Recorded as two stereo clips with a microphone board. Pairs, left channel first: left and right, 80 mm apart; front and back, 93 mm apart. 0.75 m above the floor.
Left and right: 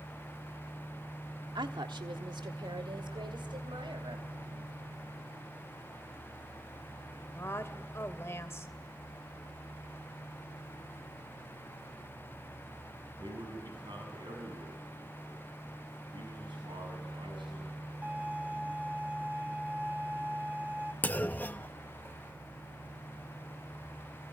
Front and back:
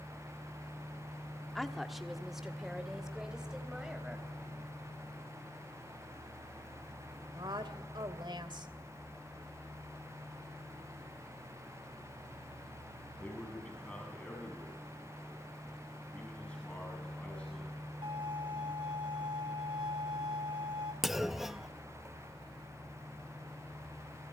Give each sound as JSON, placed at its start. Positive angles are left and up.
{"t": 1.6, "sound": "a woman speaking", "azimuth_deg": -85, "distance_m": 1.2}
{"t": 7.3, "sound": "a woman speaking", "azimuth_deg": 150, "distance_m": 2.5}
{"t": 13.2, "sound": "a man speaking", "azimuth_deg": -80, "distance_m": 6.5}
{"t": 18.0, "sound": "a violin", "azimuth_deg": -160, "distance_m": 2.0}
{"t": 21.0, "sound": "a clunk", "azimuth_deg": 100, "distance_m": 0.8}